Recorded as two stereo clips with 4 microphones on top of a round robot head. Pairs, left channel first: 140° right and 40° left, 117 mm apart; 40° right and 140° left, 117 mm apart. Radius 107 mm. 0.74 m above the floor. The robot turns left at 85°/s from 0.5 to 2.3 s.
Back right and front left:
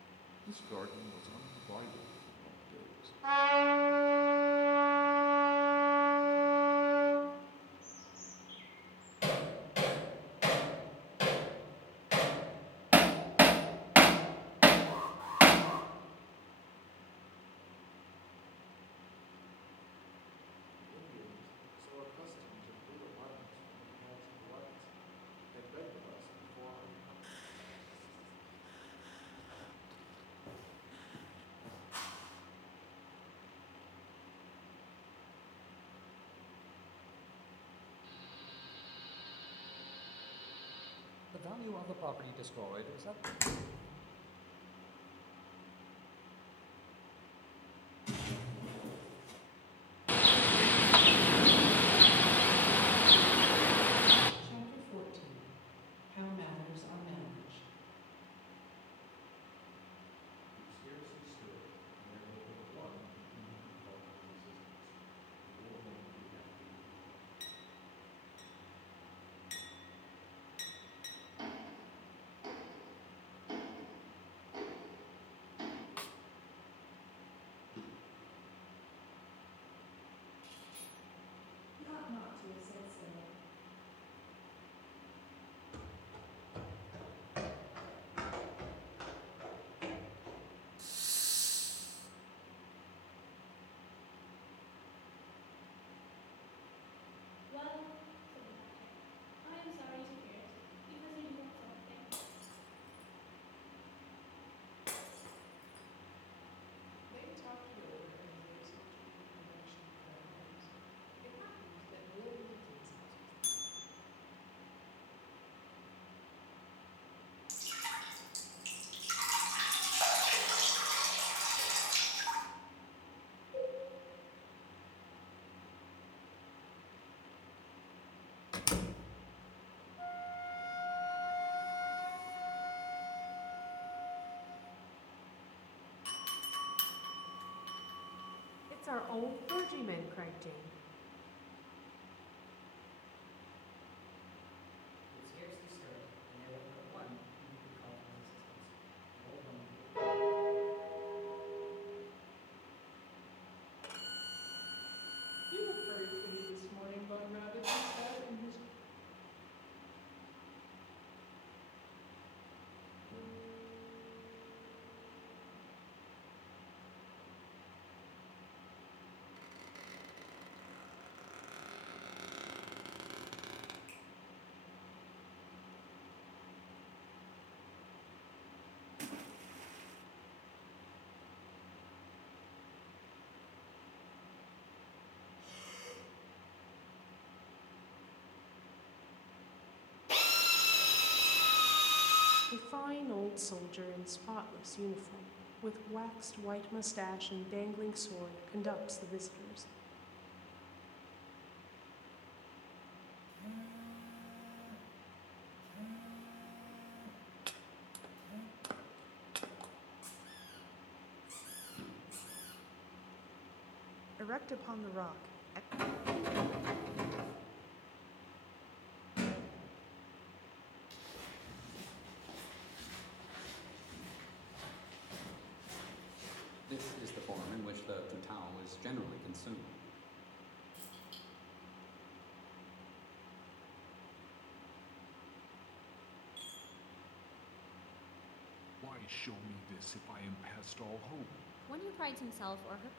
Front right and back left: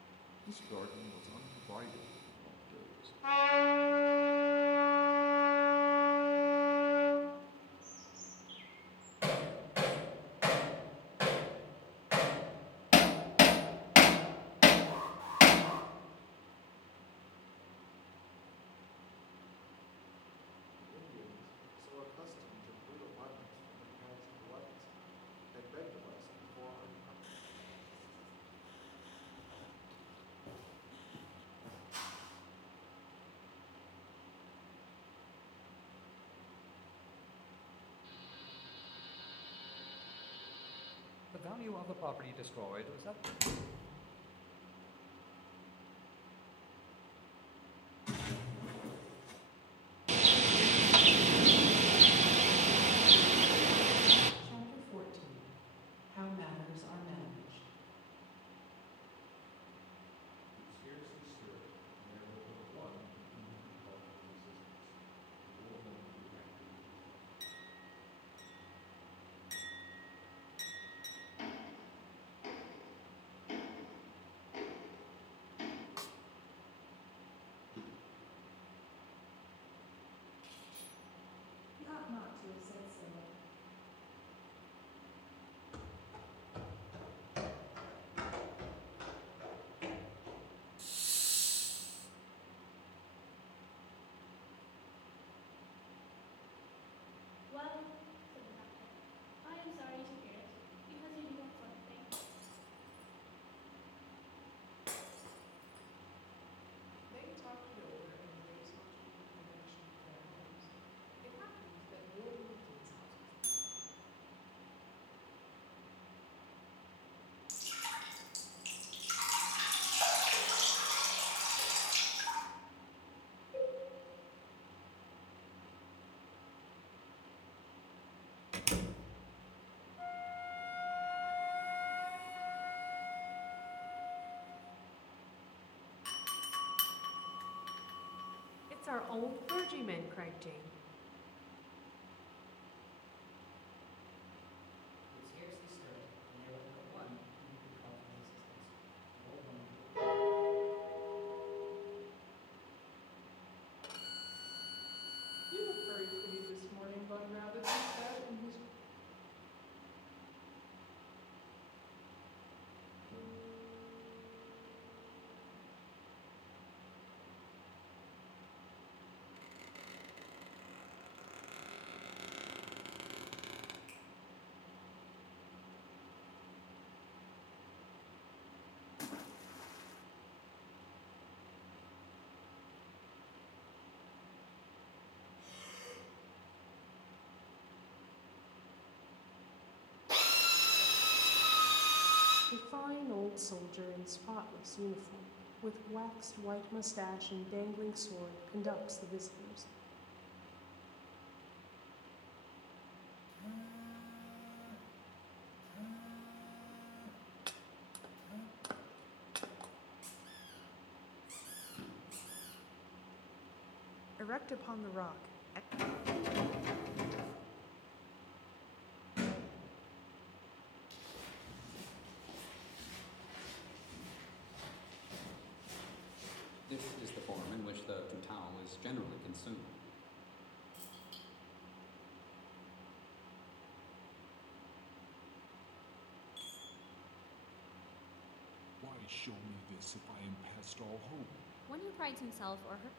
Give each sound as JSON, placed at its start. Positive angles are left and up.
{"t": 0.5, "sound": "a man speaking", "azimuth_deg": -35, "distance_m": 1.1}
{"t": 3.2, "sound": "a trumpet", "azimuth_deg": -20, "distance_m": 1.5}
{"t": 7.8, "sound": "a bird", "azimuth_deg": 150, "distance_m": 1.2}
{"t": 9.2, "sound": "hammering", "azimuth_deg": -150, "distance_m": 3.0}
{"t": 12.9, "sound": "hammering", "azimuth_deg": -35, "distance_m": 0.7}
{"t": 14.8, "sound": "an alarm", "azimuth_deg": 115, "distance_m": 4.0}
{"t": 20.8, "sound": "a man speaking", "azimuth_deg": 80, "distance_m": 2.0}
{"t": 27.2, "sound": "whispering", "azimuth_deg": -50, "distance_m": 0.8}
{"t": 30.5, "sound": "footsteps", "azimuth_deg": -75, "distance_m": 1.0}
{"t": 31.9, "sound": "a whoosh", "azimuth_deg": 145, "distance_m": 1.6}
{"t": 38.0, "sound": "a buzzer", "azimuth_deg": 100, "distance_m": 3.5}
{"t": 41.3, "sound": "a man speaking", "azimuth_deg": 65, "distance_m": 0.9}
{"t": 43.2, "sound": "a door slam", "azimuth_deg": 155, "distance_m": 0.8}
{"t": 48.1, "sound": "a splash", "azimuth_deg": -125, "distance_m": 4.0}
{"t": 50.1, "sound": "a bird", "azimuth_deg": 145, "distance_m": 0.6}
{"t": 54.4, "sound": "a woman speaking", "azimuth_deg": -160, "distance_m": 4.0}
{"t": 60.5, "sound": "a man speaking", "azimuth_deg": 160, "distance_m": 3.0}
{"t": 67.4, "sound": "a clink", "azimuth_deg": -160, "distance_m": 2.0}
{"t": 71.4, "sound": "ticking", "azimuth_deg": -15, "distance_m": 0.7}
{"t": 76.0, "sound": "a snare drum", "azimuth_deg": 160, "distance_m": 1.0}
{"t": 77.7, "sound": "a drawer", "azimuth_deg": 180, "distance_m": 3.0}
{"t": 80.4, "sound": "keys jangling", "azimuth_deg": 150, "distance_m": 5.5}
{"t": 81.8, "sound": "a woman speaking", "azimuth_deg": -160, "distance_m": 3.0}
{"t": 85.7, "sound": "running footsteps", "azimuth_deg": 50, "distance_m": 1.2}
{"t": 90.8, "sound": "a hiss", "azimuth_deg": 100, "distance_m": 0.5}
{"t": 97.5, "sound": "a woman speaking", "azimuth_deg": -120, "distance_m": 4.0}
{"t": 102.1, "sound": "breaking glass", "azimuth_deg": 180, "distance_m": 1.1}
{"t": 107.1, "sound": "a woman speaking", "azimuth_deg": -145, "distance_m": 3.5}
{"t": 113.4, "sound": "a bell", "azimuth_deg": -150, "distance_m": 2.0}
{"t": 117.5, "sound": "dripping", "azimuth_deg": 105, "distance_m": 4.0}
{"t": 123.5, "sound": "a cowbell", "azimuth_deg": -125, "distance_m": 4.5}
{"t": 128.5, "sound": "a door slam", "azimuth_deg": 165, "distance_m": 0.5}
{"t": 130.0, "sound": "a flute", "azimuth_deg": -105, "distance_m": 0.7}
{"t": 136.1, "sound": "a doorbell", "azimuth_deg": -130, "distance_m": 2.0}
{"t": 138.7, "sound": "a woman speaking", "azimuth_deg": -125, "distance_m": 1.1}
{"t": 145.1, "sound": "a man speaking", "azimuth_deg": 150, "distance_m": 4.5}
{"t": 149.9, "sound": "a piano", "azimuth_deg": 145, "distance_m": 3.5}
{"t": 153.8, "sound": "a violin", "azimuth_deg": -80, "distance_m": 1.0}
{"t": 155.5, "sound": "a woman speaking", "azimuth_deg": -170, "distance_m": 2.5}
{"t": 157.6, "sound": "a whoosh", "azimuth_deg": 75, "distance_m": 2.5}
{"t": 163.1, "sound": "a guitar", "azimuth_deg": 175, "distance_m": 2.5}
{"t": 169.4, "sound": "a squeak", "azimuth_deg": 100, "distance_m": 0.6}
{"t": 173.9, "sound": "a finger snap", "azimuth_deg": 150, "distance_m": 3.5}
{"t": 179.0, "sound": "a splash", "azimuth_deg": 20, "distance_m": 0.6}
{"t": 185.4, "sound": "breathing", "azimuth_deg": 140, "distance_m": 4.0}
{"t": 190.1, "sound": "a drill", "azimuth_deg": -165, "distance_m": 3.0}
{"t": 192.5, "sound": "a woman speaking", "azimuth_deg": 135, "distance_m": 1.1}
{"t": 198.6, "sound": "a cowbell", "azimuth_deg": 155, "distance_m": 3.5}
{"t": 203.3, "sound": "a phone buzzing", "azimuth_deg": 15, "distance_m": 0.9}
{"t": 207.5, "sound": "chopping", "azimuth_deg": 85, "distance_m": 0.5}
{"t": 210.0, "sound": "a squeak", "azimuth_deg": 150, "distance_m": 2.0}
{"t": 211.7, "sound": "a drawer", "azimuth_deg": 90, "distance_m": 2.5}
{"t": 214.2, "sound": "a woman speaking", "azimuth_deg": 5, "distance_m": 0.6}
{"t": 215.7, "sound": "a rattle", "azimuth_deg": -35, "distance_m": 1.5}
{"t": 219.2, "sound": "a thud", "azimuth_deg": 175, "distance_m": 3.5}
{"t": 220.9, "sound": "footsteps", "azimuth_deg": 105, "distance_m": 3.5}
{"t": 226.7, "sound": "a man speaking", "azimuth_deg": -10, "distance_m": 1.4}
{"t": 230.7, "sound": "keys jangling", "azimuth_deg": 120, "distance_m": 3.5}
{"t": 236.4, "sound": "a chime", "azimuth_deg": 50, "distance_m": 0.5}
{"t": 238.8, "sound": "a man speaking", "azimuth_deg": 145, "distance_m": 0.6}
{"t": 241.7, "sound": "a woman speaking", "azimuth_deg": -90, "distance_m": 0.6}